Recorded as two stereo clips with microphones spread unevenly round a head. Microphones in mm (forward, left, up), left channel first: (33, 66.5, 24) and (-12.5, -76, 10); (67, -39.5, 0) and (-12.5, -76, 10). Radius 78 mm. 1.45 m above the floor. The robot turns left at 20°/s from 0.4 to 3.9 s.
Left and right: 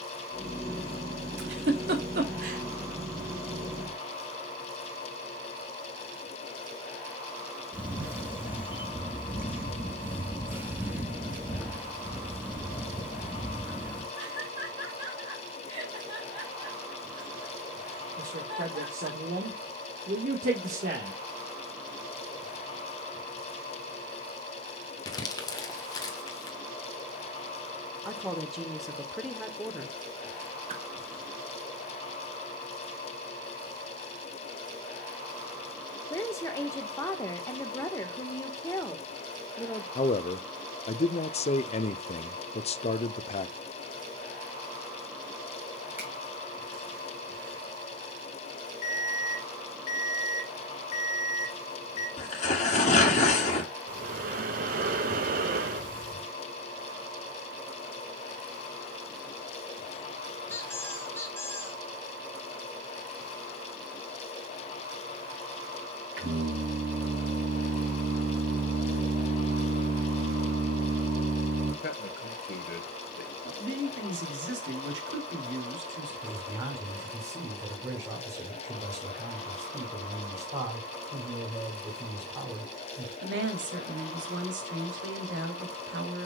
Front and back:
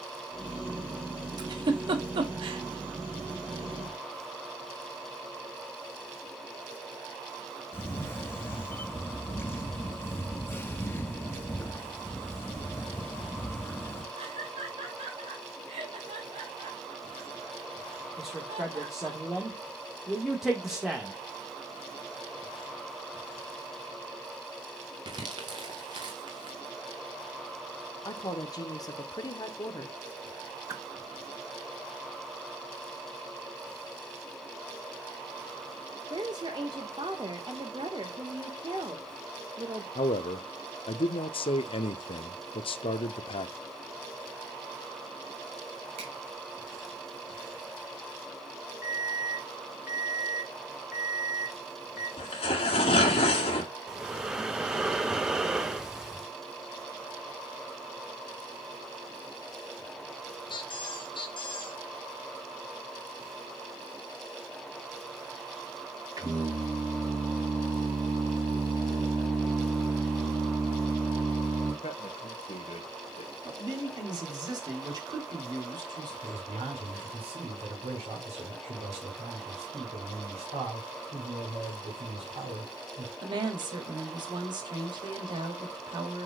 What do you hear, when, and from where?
1.4 s a giggle: 125° right, 1.6 m; by 2.6 s 150° right, 1.6 m
7.7 s a camera shutter: 30° right, 1.0 m
14.2 s laughter: 160° right, 5 m
18.2 s a man speaking: 70° right, 1.5 m
25.1 s crumpling: 140° left, 1.2 m
28.1 s a woman speaking: 20° right, 0.9 m
30.7 s a whoosh: 150° right, 0.7 m
36.1 s a woman speaking: 145° left, 1.2 m
40.0 s a man speaking: 20° left, 0.6 m
46.0 s a finger snap: 175° left, 3.5 m
48.8 s an alarm: 125° left, 1.8 m
52.2 s tearing paper: 35° left, 1.7 m
53.9 s breathing: 75° right, 1.0 m
60.5 s a squeak: straight ahead, 1.4 m
66.2 s singing: 110° right, 1.9 m
71.8 s a man speaking: 45° left, 1.1 m
73.4 s a man speaking: 115° right, 3.5 m
76.2 s a man speaking: straight behind, 4.5 m
83.2 s a woman speaking: 125° right, 2.5 m